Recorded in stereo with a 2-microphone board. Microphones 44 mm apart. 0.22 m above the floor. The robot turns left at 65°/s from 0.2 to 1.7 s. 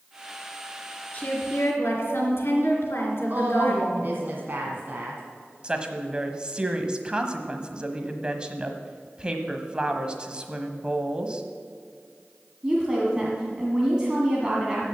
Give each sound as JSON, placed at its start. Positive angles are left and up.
{"t": 1.1, "sound": "a woman speaking", "azimuth_deg": 140, "distance_m": 3.0}
{"t": 3.3, "sound": "a woman speaking", "side_deg": -50, "distance_m": 1.7}
{"t": 5.6, "sound": "a woman speaking", "side_deg": -20, "distance_m": 1.1}
{"t": 12.6, "sound": "a woman speaking", "side_deg": -20, "distance_m": 1.7}